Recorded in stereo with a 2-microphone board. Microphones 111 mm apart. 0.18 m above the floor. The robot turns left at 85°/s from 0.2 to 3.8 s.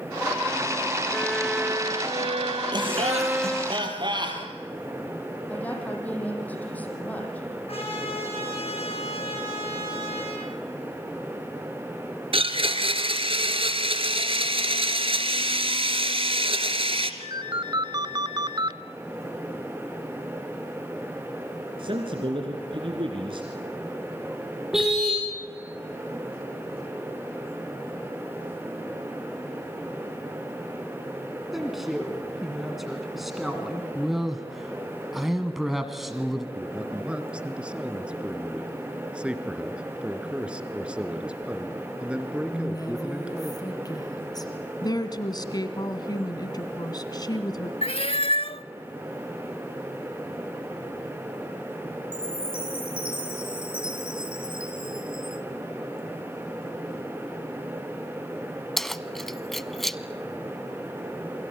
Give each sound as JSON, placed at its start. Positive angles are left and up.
{"t": 1.1, "sound": "a violin", "azimuth_deg": 20, "distance_m": 0.6}
{"t": 2.7, "sound": "laughter", "azimuth_deg": -45, "distance_m": 5.5}
{"t": 5.5, "sound": "a woman speaking", "side_deg": 15, "distance_m": 7.0}
{"t": 7.7, "sound": "a trumpet", "side_deg": 60, "distance_m": 7.5}
{"t": 12.3, "sound": "a blender", "side_deg": -60, "distance_m": 1.9}
{"t": 17.2, "sound": "a ringtone", "side_deg": -45, "distance_m": 1.0}
{"t": 21.8, "sound": "a man speaking", "side_deg": -55, "distance_m": 2.5}
{"t": 24.7, "sound": "a car horn", "side_deg": -5, "distance_m": 8.0}
{"t": 31.5, "sound": "a woman speaking", "side_deg": 0, "distance_m": 2.0}
{"t": 34.0, "sound": "a man speaking", "side_deg": 0, "distance_m": 1.3}
{"t": 36.5, "sound": "a man speaking", "side_deg": -10, "distance_m": 2.0}
{"t": 42.5, "sound": "a woman speaking", "side_deg": 35, "distance_m": 6.0}
{"t": 44.8, "sound": "a woman speaking", "side_deg": 40, "distance_m": 1.8}
{"t": 47.8, "sound": "a cat meowing", "side_deg": 65, "distance_m": 0.9}
{"t": 52.1, "sound": "a chime", "side_deg": -50, "distance_m": 3.0}
{"t": 58.8, "sound": "keys jangling", "side_deg": 5, "distance_m": 0.8}